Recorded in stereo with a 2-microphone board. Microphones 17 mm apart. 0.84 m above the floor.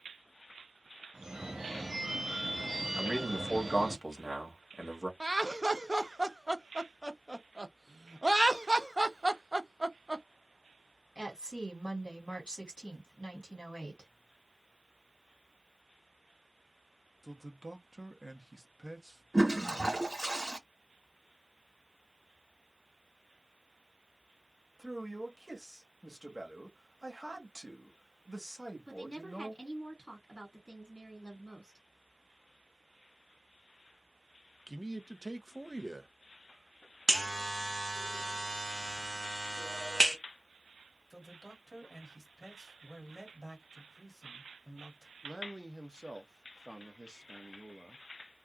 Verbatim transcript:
I'm reading the four Gospels now, and the... At sea, Monday, March sixteenth, nineteen oh eight. So the doctor and his pets... threw you a kiss, Mister Bellew. I had to. The cyborg, But they never you know... had any more talk about the things Mary loved most. Give me it to take for you. So the doctor and his pets were led back to prison and locked. Lanley himself found the Hispaniola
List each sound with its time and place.
1.1 s a phone ringing: 50° right (ahead or behind), 0.9 m
3.0 s a man speaking: 30° right (ahead or behind), 1.0 m
5.2 s laughter: 40° right (ahead or behind), 0.6 m
11.2 s a woman speaking: 65° left (ahead or behind), 1.4 m
17.2 s a man speaking: 10° left (ahead or behind), 0.8 m
19.3 s a toilet flushing: 35° right (ahead or behind), 1.0 m
24.8 s a man speaking: 15° right (ahead or behind), 0.8 m
28.9 s a woman speaking: 65° left (ahead or behind), 1.6 m
34.7 s a man speaking: centre (ahead or behind), 0.5 m
37.1 s a buzzer: 40° left (ahead or behind), 0.6 m
41.1 s a man speaking: 5° left (ahead or behind), 1.3 m
45.2 s a man speaking: 50° left (ahead or behind), 0.7 m